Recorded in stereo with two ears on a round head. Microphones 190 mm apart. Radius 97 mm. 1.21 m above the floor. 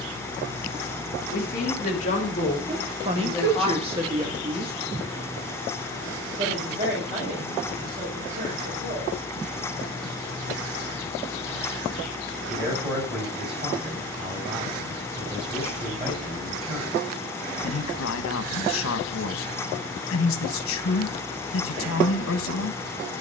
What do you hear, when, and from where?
1.3 s a woman speaking: 50° left (ahead or behind), 2.5 m; by 3.7 s 10° left (ahead or behind), 3 m
2.7 s a woman speaking: 30° right (ahead or behind), 1.5 m
6.4 s a woman speaking: 45° right (ahead or behind), 5 m
12.5 s a man speaking: 30° right (ahead or behind), 6 m
17.6 s a man speaking: 70° left (ahead or behind), 1.3 m